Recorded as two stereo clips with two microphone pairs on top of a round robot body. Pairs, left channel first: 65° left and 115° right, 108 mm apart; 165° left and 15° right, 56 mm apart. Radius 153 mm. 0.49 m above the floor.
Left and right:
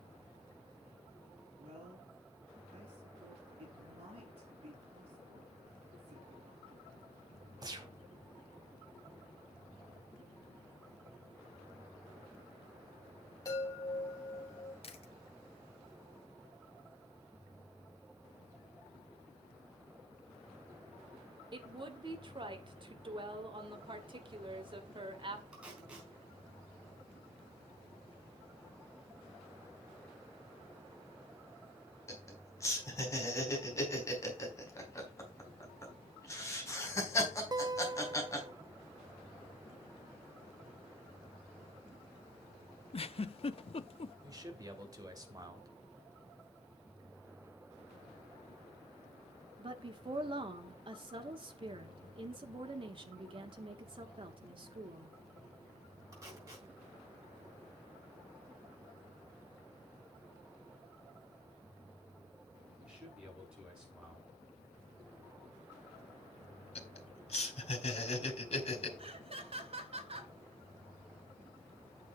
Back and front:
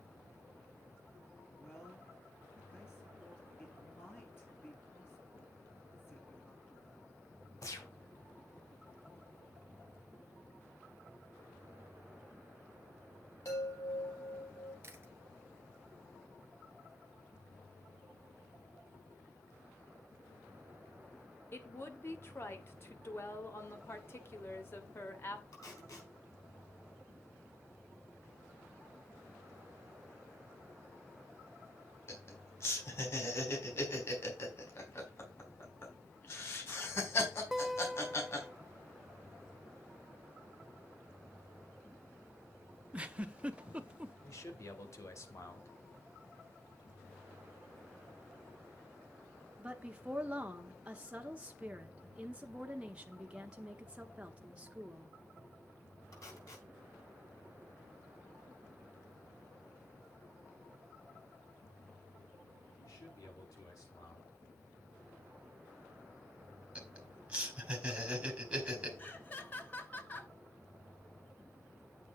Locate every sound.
1.6 s a man speaking: 150° right, 5.5 m
7.6 s a gunshot: 170° right, 2.5 m
13.4 s a chime: 125° left, 4.5 m
14.8 s chewing: 35° left, 1.4 m
21.5 s a woman speaking: 155° right, 2.5 m
25.5 s tape being pulled: 165° left, 4.5 m
32.1 s laughter: 125° left, 4 m
37.5 s a guitar: 105° right, 0.5 m
42.9 s a giggle: 55° left, 0.8 m
44.2 s a man speaking: 175° right, 2.5 m
49.6 s a woman speaking: 85° right, 1.2 m
56.1 s tape being pulled: 175° right, 7 m
62.8 s a man speaking: 165° left, 6 m
66.8 s laughter: 55° left, 2.5 m
69.0 s laughter: 145° right, 2.5 m